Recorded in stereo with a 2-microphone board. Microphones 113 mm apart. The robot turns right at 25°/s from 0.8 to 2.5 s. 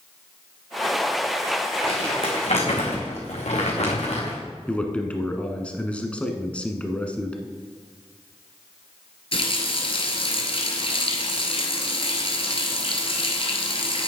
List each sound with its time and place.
1.8 s crumpling: 55° left (ahead or behind), 3 m; by 4.4 s 70° left (ahead or behind), 3 m
4.7 s a man speaking: 10° left (ahead or behind), 1.2 m
9.3 s a running tap: 55° left (ahead or behind), 1.8 m